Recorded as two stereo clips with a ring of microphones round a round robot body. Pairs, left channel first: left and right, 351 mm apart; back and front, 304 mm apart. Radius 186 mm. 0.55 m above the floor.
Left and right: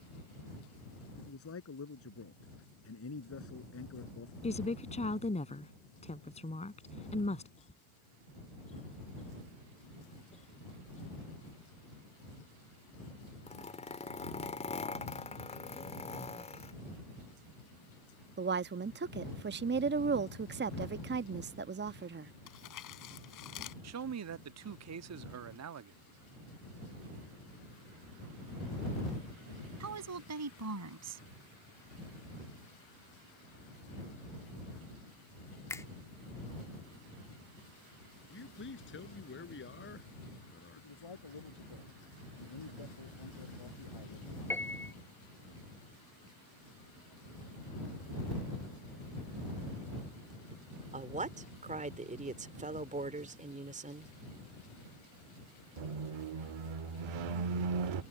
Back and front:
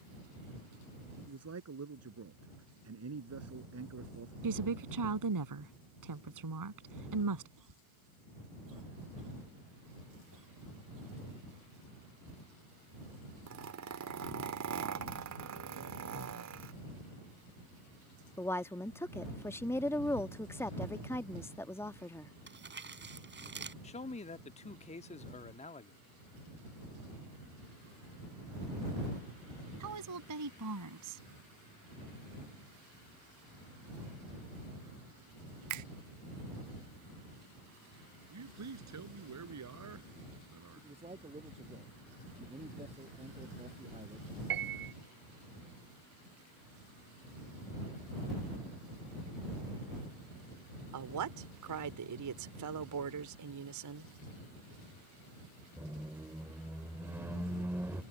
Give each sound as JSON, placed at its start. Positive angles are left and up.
{"t": 1.2, "sound": "a man speaking", "azimuth_deg": 40}
{"t": 4.4, "sound": "a woman speaking", "azimuth_deg": 20}
{"t": 7.6, "sound": "a cough", "azimuth_deg": 15}
{"t": 13.5, "sound": "a zipper", "azimuth_deg": 20}
{"t": 18.4, "sound": "a woman speaking", "azimuth_deg": -105}
{"t": 22.5, "sound": "crumpling", "azimuth_deg": 55}
{"t": 23.8, "sound": "a man speaking", "azimuth_deg": -115}
{"t": 29.8, "sound": "a woman speaking", "azimuth_deg": -45}
{"t": 35.7, "sound": "a finger snap", "azimuth_deg": 10}
{"t": 38.3, "sound": "a man speaking", "azimuth_deg": 30}
{"t": 40.8, "sound": "a man speaking", "azimuth_deg": 70}
{"t": 44.5, "sound": "a piano", "azimuth_deg": 5}
{"t": 50.9, "sound": "a woman speaking", "azimuth_deg": -20}
{"t": 55.8, "sound": "a squeak", "azimuth_deg": -85}